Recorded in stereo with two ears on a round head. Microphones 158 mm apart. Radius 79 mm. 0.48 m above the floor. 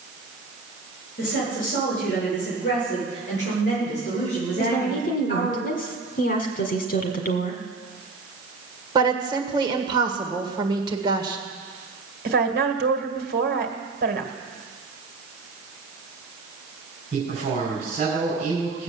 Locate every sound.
1.2 s a woman speaking: 50° left (ahead or behind), 8 m; by 5.6 s 35° left (ahead or behind), 9.5 m
4.6 s a woman speaking: 50° left (ahead or behind), 1.7 m
8.9 s a woman speaking: 25° right (ahead or behind), 1.9 m
12.2 s a woman speaking: 60° right (ahead or behind), 1.9 m
17.1 s a man speaking: 40° right (ahead or behind), 4 m